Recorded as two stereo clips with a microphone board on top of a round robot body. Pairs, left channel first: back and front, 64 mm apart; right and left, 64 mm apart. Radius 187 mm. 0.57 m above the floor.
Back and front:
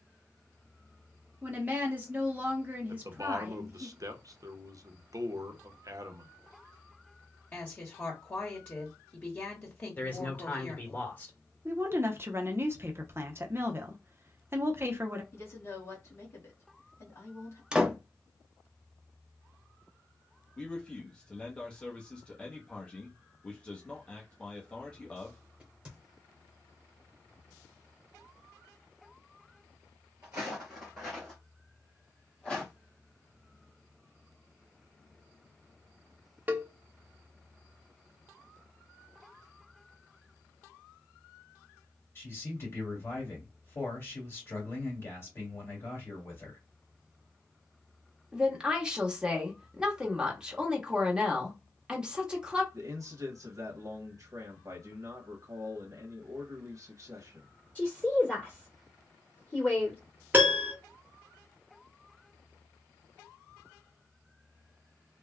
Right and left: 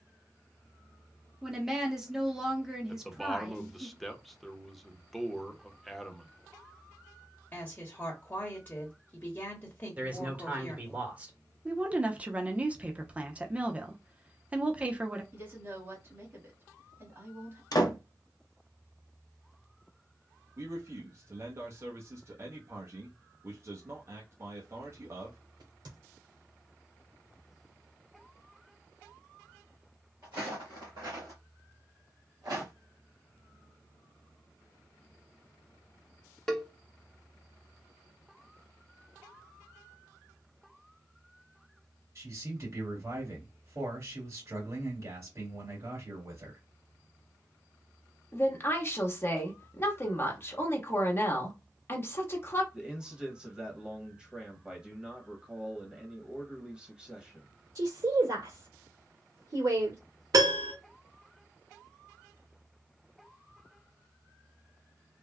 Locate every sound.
1.4 s a woman speaking: 10° left, 0.9 m
2.9 s a man speaking: straight ahead, 0.8 m
7.5 s a woman speaking: 125° right, 1.3 m
10.0 s a man speaking: 140° left, 1.5 m
11.7 s a woman speaking: 30° left, 0.7 m
15.3 s a woman speaking: 140° left, 1.6 m
17.7 s a door slam: 75° right, 0.7 m
20.6 s a man speaking: 110° left, 0.9 m
25.6 s a crack: 75° left, 1.0 m
30.2 s footsteps: 50° left, 0.5 m; by 32.7 s 110° left, 1.5 m
36.5 s a cowbell: 15° right, 1.1 m
42.1 s a man speaking: 130° left, 2 m
48.3 s a woman speaking: 70° right, 1.2 m
52.7 s a man speaking: 15° left, 1.0 m
57.8 s a woman speaking: 110° left, 1.9 m
60.3 s a piano: 65° left, 0.9 m